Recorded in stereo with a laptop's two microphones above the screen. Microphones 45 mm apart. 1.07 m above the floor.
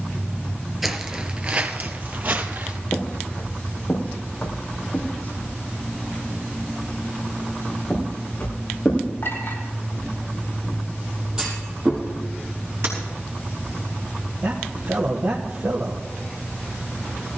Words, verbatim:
That fellow, that fellow.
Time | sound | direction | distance
0.8 | footsteps | 5° right (ahead or behind) | 1.1 m
2.9 | footsteps | 45° left (ahead or behind) | 2.5 m
9.2 | a clink | 60° left (ahead or behind) | 4 m
11.4 | a clunk | 15° right (ahead or behind) | 5.5 m
12.8 | breaking glass | 50° right (ahead or behind) | 4.5 m
14.4 | a man speaking | 70° right (ahead or behind) | 1.4 m